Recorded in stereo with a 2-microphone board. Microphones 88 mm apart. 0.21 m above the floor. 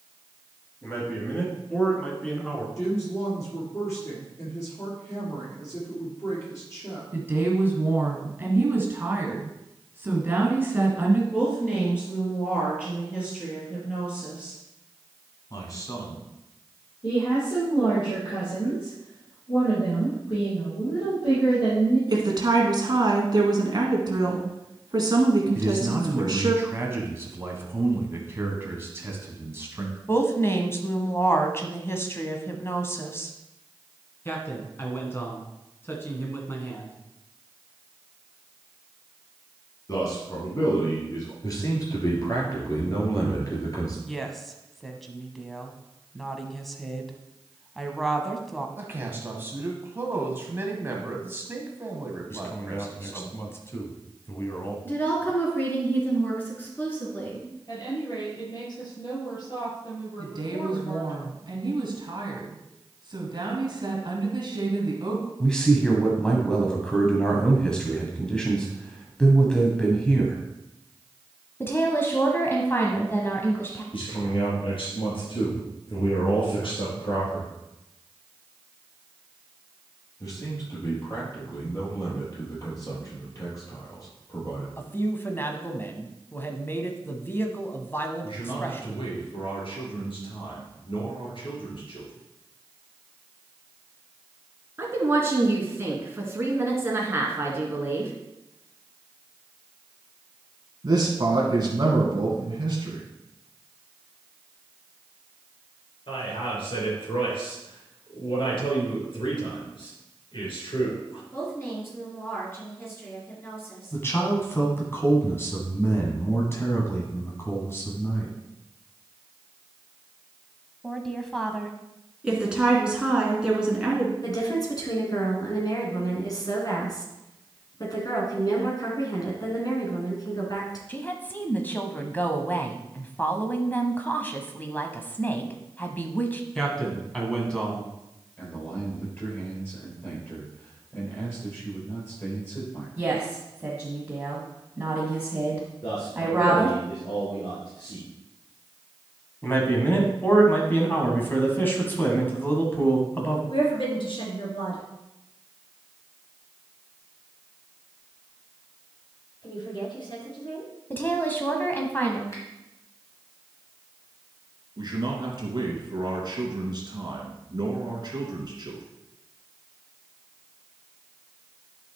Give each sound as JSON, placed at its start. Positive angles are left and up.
{"t": 0.8, "sound": "a man speaking", "side_deg": 30, "distance_m": 3.0}
{"t": 2.8, "sound": "a woman speaking", "side_deg": 30, "distance_m": 4.5}
{"t": 7.1, "sound": "a woman speaking", "side_deg": -20, "distance_m": 2.0}
{"t": 11.3, "sound": "a woman speaking", "side_deg": 25, "distance_m": 2.5}
{"t": 15.5, "sound": "a man speaking", "side_deg": 40, "distance_m": 2.0}
{"t": 17.0, "sound": "a woman speaking", "side_deg": 60, "distance_m": 5.0}
{"t": 22.1, "sound": "a woman speaking", "side_deg": -50, "distance_m": 2.0}
{"t": 25.6, "sound": "a man speaking", "side_deg": -25, "distance_m": 1.8}
{"t": 30.1, "sound": "a woman speaking", "side_deg": 30, "distance_m": 1.1}
{"t": 34.2, "sound": "a man speaking", "side_deg": 25, "distance_m": 1.9}
{"t": 39.9, "sound": "a man speaking", "side_deg": 40, "distance_m": 1.9}
{"t": 41.4, "sound": "a man speaking", "side_deg": 40, "distance_m": 3.0}
{"t": 44.1, "sound": "a woman speaking", "side_deg": 0, "distance_m": 1.1}
{"t": 48.8, "sound": "a man speaking", "side_deg": -25, "distance_m": 1.5}
{"t": 52.3, "sound": "a man speaking", "side_deg": 25, "distance_m": 1.4}
{"t": 54.9, "sound": "a woman speaking", "side_deg": 20, "distance_m": 3.5}
{"t": 57.7, "sound": "a woman speaking", "side_deg": 50, "distance_m": 3.5}
{"t": 60.2, "sound": "a woman speaking", "side_deg": -50, "distance_m": 2.5}
{"t": 65.4, "sound": "a man speaking", "side_deg": 10, "distance_m": 1.4}
{"t": 71.6, "sound": "a woman speaking", "side_deg": 25, "distance_m": 1.0}
{"t": 73.9, "sound": "a man speaking", "side_deg": 70, "distance_m": 3.5}
{"t": 80.2, "sound": "a man speaking", "side_deg": 40, "distance_m": 4.5}
{"t": 84.8, "sound": "a man speaking", "side_deg": 25, "distance_m": 1.1}
{"t": 88.2, "sound": "a man speaking", "side_deg": 70, "distance_m": 4.0}
{"t": 94.8, "sound": "a woman speaking", "side_deg": -25, "distance_m": 2.5}
{"t": 100.8, "sound": "a man speaking", "side_deg": -45, "distance_m": 1.6}
{"t": 106.1, "sound": "a man speaking", "side_deg": 65, "distance_m": 4.0}
{"t": 111.3, "sound": "a woman speaking", "side_deg": 25, "distance_m": 3.5}
{"t": 113.9, "sound": "a man speaking", "side_deg": 25, "distance_m": 1.7}
{"t": 120.8, "sound": "a woman speaking", "side_deg": 5, "distance_m": 1.0}
{"t": 122.2, "sound": "a woman speaking", "side_deg": -10, "distance_m": 3.0}
{"t": 124.2, "sound": "a woman speaking", "side_deg": 45, "distance_m": 2.5}
{"t": 130.9, "sound": "a woman speaking", "side_deg": 20, "distance_m": 1.0}
{"t": 136.6, "sound": "a man speaking", "side_deg": 5, "distance_m": 1.6}
{"t": 138.4, "sound": "a man speaking", "side_deg": 30, "distance_m": 5.0}
{"t": 143.0, "sound": "a woman speaking", "side_deg": -20, "distance_m": 1.8}
{"t": 145.8, "sound": "a man speaking", "side_deg": 45, "distance_m": 3.0}
{"t": 149.4, "sound": "a man speaking", "side_deg": 25, "distance_m": 1.8}
{"t": 153.5, "sound": "a woman speaking", "side_deg": 65, "distance_m": 2.5}
{"t": 159.4, "sound": "a woman speaking", "side_deg": 55, "distance_m": 3.5}
{"t": 160.9, "sound": "a woman speaking", "side_deg": 20, "distance_m": 1.3}
{"t": 162.3, "sound": "a finger snap", "side_deg": 35, "distance_m": 2.0}
{"t": 164.8, "sound": "a man speaking", "side_deg": -50, "distance_m": 2.0}